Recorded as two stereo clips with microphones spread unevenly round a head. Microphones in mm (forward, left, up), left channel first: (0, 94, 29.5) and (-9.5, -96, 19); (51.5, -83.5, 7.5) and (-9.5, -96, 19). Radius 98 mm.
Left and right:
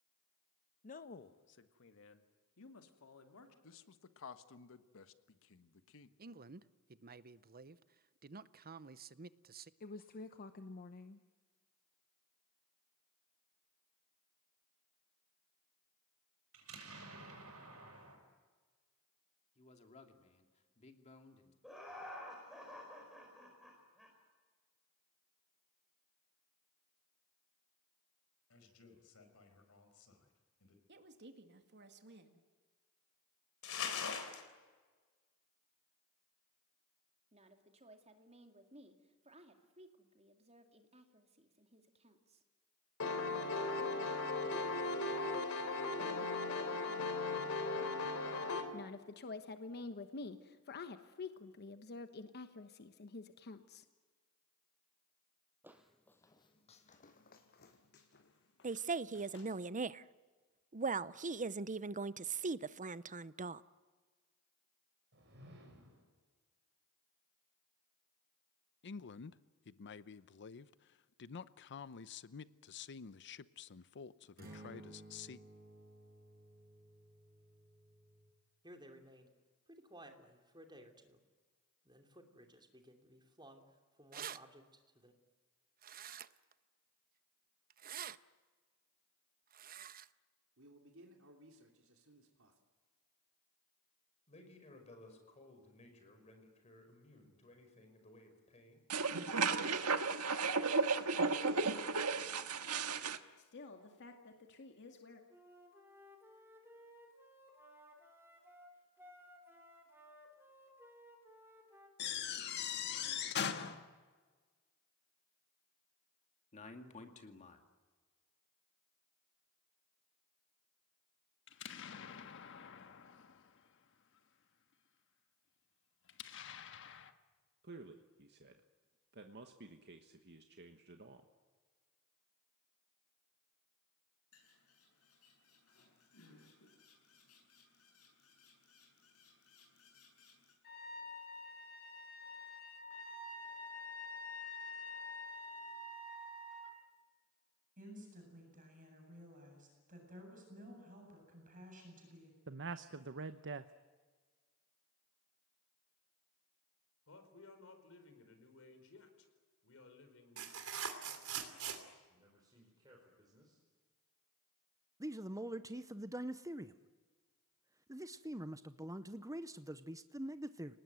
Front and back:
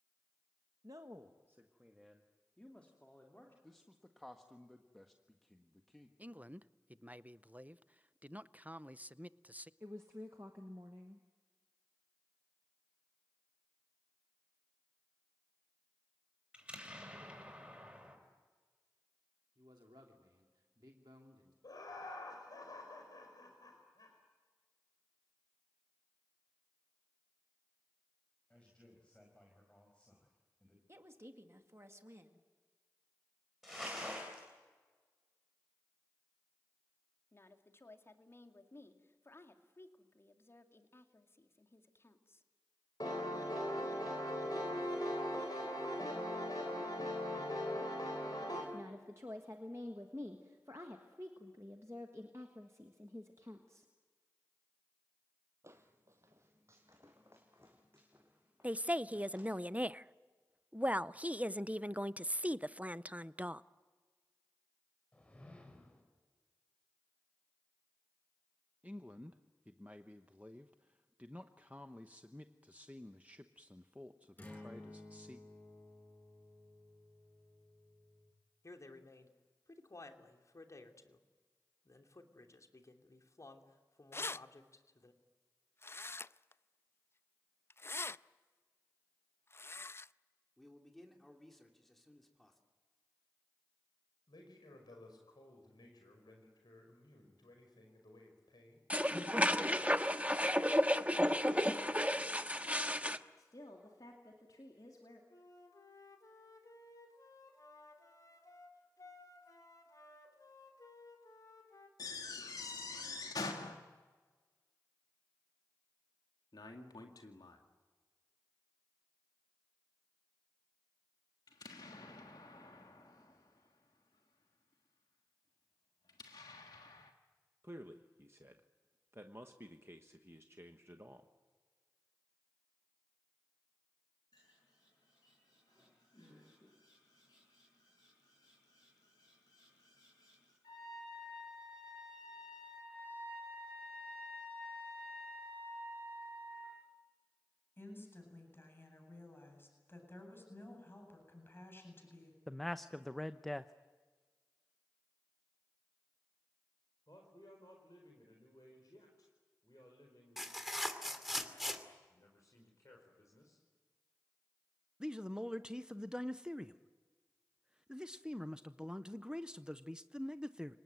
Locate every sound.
0.8 s a man speaking: 140° left, 1.2 m; by 3.5 s 90° left, 3 m
3.6 s a man speaking: 100° left, 1.4 m
6.2 s a man speaking: 100° right, 0.7 m
9.8 s a woman speaking: 125° left, 0.9 m
16.5 s an explosion: 100° right, 7 m
19.6 s a man speaking: 145° left, 3 m
21.6 s laughter: 5° right, 4.5 m
28.5 s a man speaking: 95° left, 5 m
30.9 s a woman speaking: 120° right, 2 m
33.6 s crumpling: 105° left, 4 m
37.3 s a woman speaking: 35° right, 2.5 m
43.0 s a piano: 70° left, 3 m
48.7 s a woman speaking: 120° left, 1.3 m
55.6 s footsteps: 170° right, 1.7 m; by 59.5 s 110° left, 5.5 m
58.6 s a woman speaking: 95° right, 0.6 m
65.1 s a whoosh: 60° right, 5.5 m
68.8 s a man speaking: 110° left, 0.8 m
74.4 s a guitar: 50° right, 8 m
78.6 s a man speaking: 25° right, 2.5 m
84.1 s keys jangling: 45° right, 0.6 m
90.6 s a man speaking: 75° right, 3 m
94.3 s a man speaking: 30° left, 5.5 m
98.9 s dishes clattering: 100° right, 1.3 m
103.4 s a woman speaking: 55° left, 2 m
105.3 s a flute: 15° right, 4 m
112.0 s a door slam: 50° left, 1.7 m
116.5 s a man speaking: 30° left, 2.5 m
121.5 s an explosion: 55° left, 1.3 m
127.6 s a man speaking: 115° right, 1.3 m
134.3 s a bird: 70° left, 8.5 m
140.6 s a trumpet: 45° left, 9.5 m
142.9 s a trumpet: 95° left, 6 m
147.8 s a woman speaking: 40° right, 8 m
152.5 s a man speaking: 75° right, 0.8 m
157.1 s a man speaking: 70° left, 5 m
160.4 s tearing paper: 85° right, 3 m
162.1 s a man speaking: 20° right, 5 m
165.0 s a man speaking: 85° right, 0.7 m